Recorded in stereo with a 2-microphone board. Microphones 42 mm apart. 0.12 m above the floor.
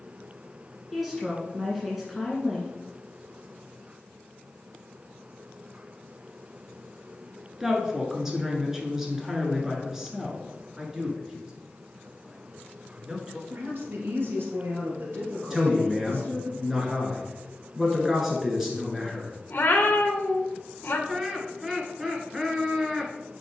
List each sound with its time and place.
0.9 s a woman speaking: 5° right (ahead or behind), 1.6 m
7.6 s a woman speaking: 10° right (ahead or behind), 1.3 m
10.8 s a man speaking: 20° right (ahead or behind), 1.3 m
13.5 s a woman speaking: 55° right (ahead or behind), 2 m
15.5 s a man speaking: 10° right (ahead or behind), 1.8 m
19.5 s a cat meowing: 45° left (ahead or behind), 1.3 m
21.1 s laughter: 10° right (ahead or behind), 1.3 m